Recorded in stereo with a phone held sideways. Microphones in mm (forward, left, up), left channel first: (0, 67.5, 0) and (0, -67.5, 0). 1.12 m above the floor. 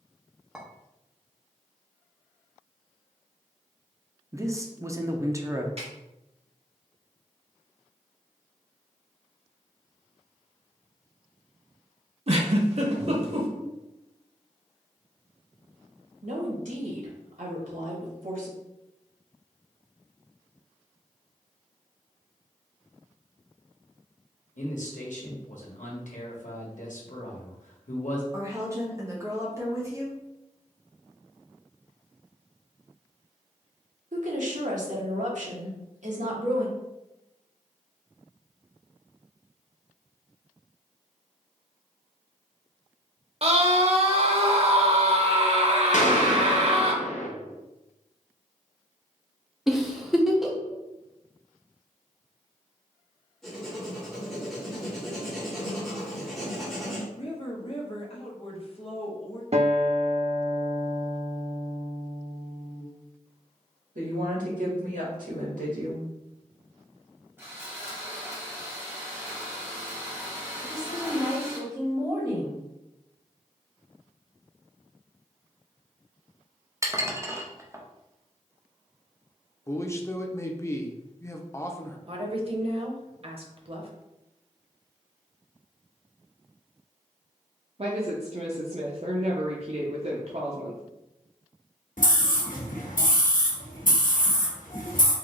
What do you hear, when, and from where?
0.6 s a clink: 5° right (ahead or behind), 1.0 m
4.3 s a man speaking: 20° right (ahead or behind), 0.5 m
5.8 s a snare drum: 50° right (ahead or behind), 1.7 m
12.3 s a giggle: 50° right (ahead or behind), 0.8 m
16.2 s a woman speaking: 75° right (ahead or behind), 1.4 m
24.6 s a man speaking: 65° left (ahead or behind), 1.3 m
28.3 s a woman speaking: 20° right (ahead or behind), 1.0 m
34.1 s a woman speaking: 65° right (ahead or behind), 1.4 m
43.4 s a scream: 50° right (ahead or behind), 0.8 m
45.9 s a gunshot: 65° left (ahead or behind), 0.8 m
49.7 s a giggle: centre (ahead or behind), 0.6 m
53.4 s writing: centre (ahead or behind), 1.6 m
57.1 s a woman speaking: 45° left (ahead or behind), 1.1 m
59.5 s a guitar: 50° right (ahead or behind), 0.6 m
64.0 s a woman speaking: 75° right (ahead or behind), 2 m
67.4 s sawing: 15° right (ahead or behind), 1.6 m
70.6 s a woman speaking: 25° right (ahead or behind), 2 m
76.8 s dishes clattering: 20° right (ahead or behind), 0.6 m
79.7 s a man speaking: 20° left (ahead or behind), 0.5 m
82.1 s a woman speaking: 45° right (ahead or behind), 0.9 m
87.8 s a woman speaking: 50° right (ahead or behind), 0.6 m
92.0 s a scream: 75° left (ahead or behind), 1.2 m